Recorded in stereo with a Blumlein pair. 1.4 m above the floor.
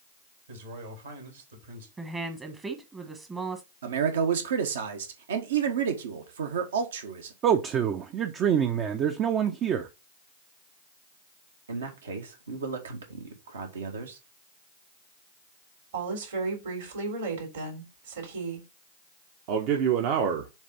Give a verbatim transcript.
His Royal Highness the Prince. Her hands and feet were the smallest. America was criticized and even ridiculed for her altruism. Oh, too. You're dreaming, man. There's no one here. In that case, we will accompany you, cried the others. All is very briefly related, then, said he. I'll give you an hour,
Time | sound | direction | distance
0.5 | a man speaking | 65° right | 3 m
2.0 | a woman speaking | 15° right | 1.2 m
3.8 | a man speaking | 60° right | 1.5 m
7.4 | a man speaking | 30° right | 0.8 m
11.7 | a man speaking | 70° right | 1.9 m
15.9 | a woman speaking | 60° right | 3 m
19.5 | a man speaking | 45° right | 1.1 m